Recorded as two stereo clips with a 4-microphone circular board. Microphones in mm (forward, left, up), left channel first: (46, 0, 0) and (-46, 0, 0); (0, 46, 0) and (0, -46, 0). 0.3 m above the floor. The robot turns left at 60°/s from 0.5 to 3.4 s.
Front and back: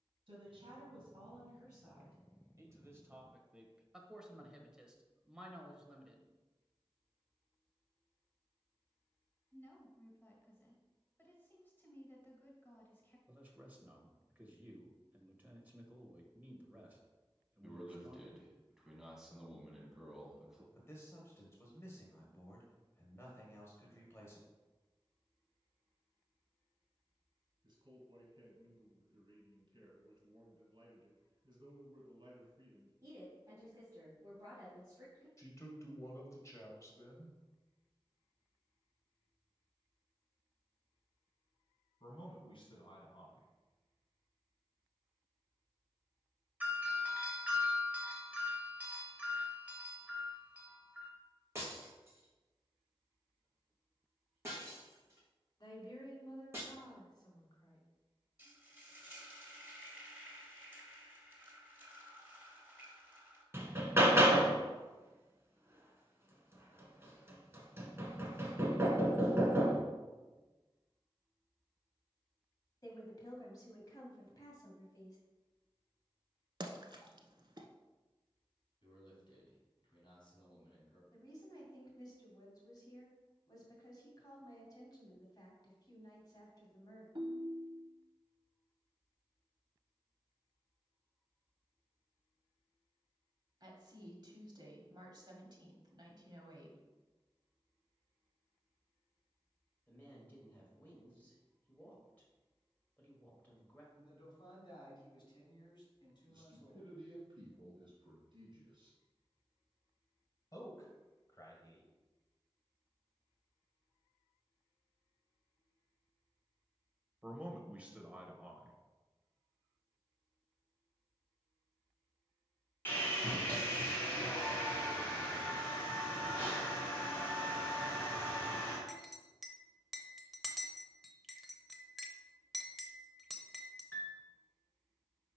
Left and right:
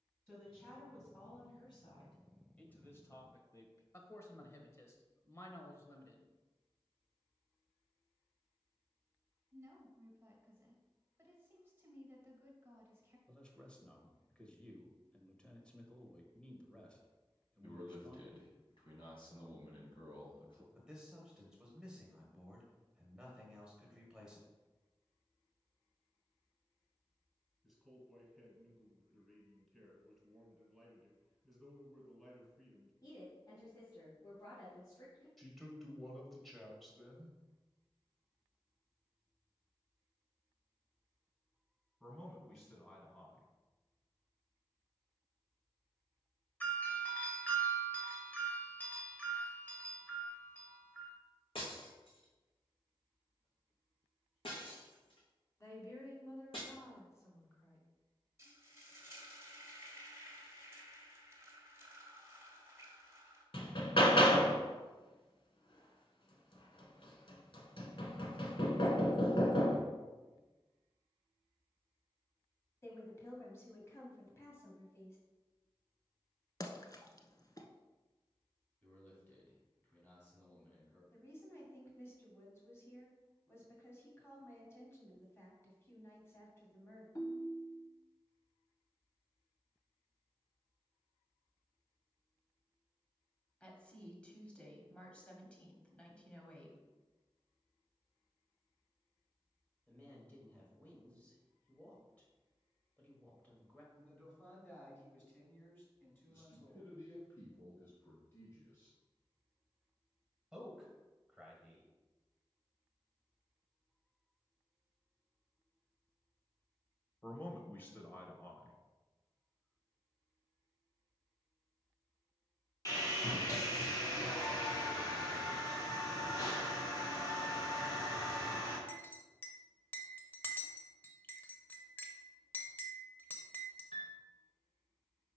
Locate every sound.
0.3 s a woman speaking: 165° right, 2.5 m; by 2.2 s 90° left, 2.5 m
2.6 s a man speaking: 155° left, 1.2 m; by 3.8 s 105° left, 1.2 m
3.9 s a man speaking: 100° left, 1.0 m
9.5 s a woman speaking: 50° right, 1.6 m
13.3 s a man speaking: 150° left, 1.1 m
17.6 s a man speaking: 95° left, 2 m
20.7 s a man speaking: 15° right, 1.5 m
27.6 s a man speaking: 175° left, 1.9 m
33.0 s a woman speaking: 125° left, 2 m
35.4 s a man speaking: straight ahead, 1.6 m
42.0 s a man speaking: 15° left, 2.5 m
46.6 s a doorbell: 135° left, 1.5 m
51.5 s breaking glass: 115° left, 3 m
55.6 s a woman speaking: 35° left, 2 m
58.4 s frying: 125° right, 1.6 m
63.5 s hammering: 115° left, 1.0 m
72.8 s a woman speaking: 40° left, 2 m
76.6 s a splash: 140° left, 0.7 m
78.8 s a man speaking: 25° left, 3 m
81.1 s a woman speaking: 35° left, 2.5 m
87.2 s a ringtone: 145° left, 0.6 m
93.6 s a woman speaking: 165° left, 1.5 m
99.9 s a woman speaking: 40° left, 1.5 m
103.9 s a man speaking: 25° left, 2.5 m
106.3 s a man speaking: 150° left, 3 m
110.5 s a man speaking: 10° right, 1.7 m
117.2 s a man speaking: 125° left, 0.9 m
122.8 s sawing: 60° left, 2 m
128.9 s a clink: 90° left, 0.7 m
133.9 s a piano: 65° left, 2 m